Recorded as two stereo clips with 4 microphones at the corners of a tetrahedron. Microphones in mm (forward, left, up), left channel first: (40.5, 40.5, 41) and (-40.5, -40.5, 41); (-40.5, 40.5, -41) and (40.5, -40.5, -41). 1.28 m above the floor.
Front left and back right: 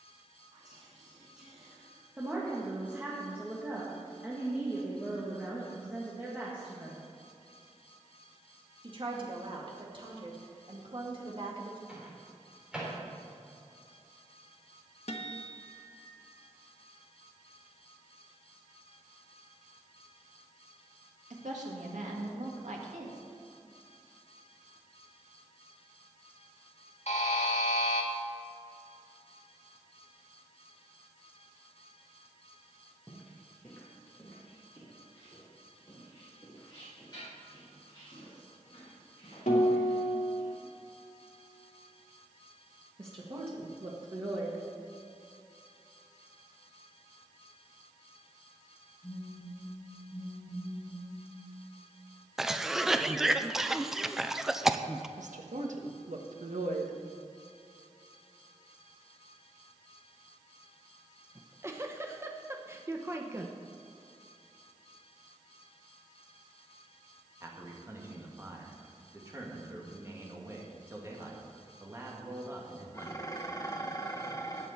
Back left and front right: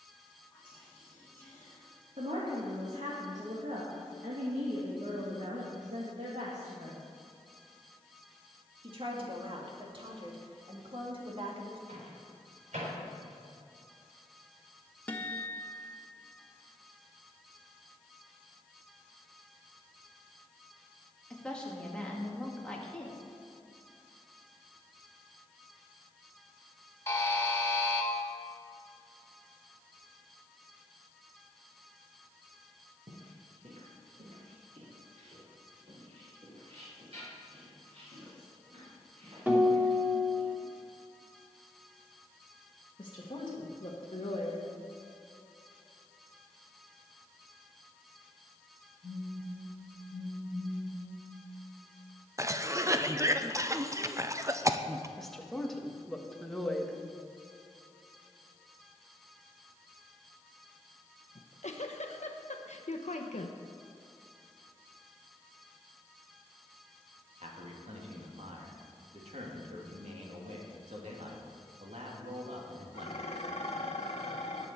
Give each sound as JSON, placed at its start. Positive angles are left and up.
{"t": 0.5, "sound": "whispering", "azimuth_deg": -150, "distance_m": 2.5}
{"t": 2.2, "sound": "a woman speaking", "azimuth_deg": -60, "distance_m": 1.9}
{"t": 8.8, "sound": "a woman speaking", "azimuth_deg": -90, "distance_m": 2.0}
{"t": 11.9, "sound": "a microwave", "azimuth_deg": -50, "distance_m": 3.5}
{"t": 15.1, "sound": "a guitar", "azimuth_deg": 60, "distance_m": 1.0}
{"t": 21.3, "sound": "a woman speaking", "azimuth_deg": -145, "distance_m": 2.0}
{"t": 27.1, "sound": "a buzzer", "azimuth_deg": 65, "distance_m": 1.6}
{"t": 33.1, "sound": "footsteps", "azimuth_deg": -40, "distance_m": 3.0}
{"t": 39.5, "sound": "a guitar", "azimuth_deg": 35, "distance_m": 2.5}
{"t": 43.0, "sound": "a woman speaking", "azimuth_deg": -175, "distance_m": 1.6}
{"t": 49.0, "sound": "a phone buzzing", "azimuth_deg": -20, "distance_m": 5.0}
{"t": 52.4, "sound": "a cough", "azimuth_deg": -50, "distance_m": 0.5}
{"t": 55.2, "sound": "a woman speaking", "azimuth_deg": -135, "distance_m": 1.4}
{"t": 61.4, "sound": "a giggle", "azimuth_deg": 155, "distance_m": 0.9}
{"t": 67.4, "sound": "a man speaking", "azimuth_deg": -70, "distance_m": 2.0}
{"t": 72.9, "sound": "dishes clattering", "azimuth_deg": 105, "distance_m": 1.3}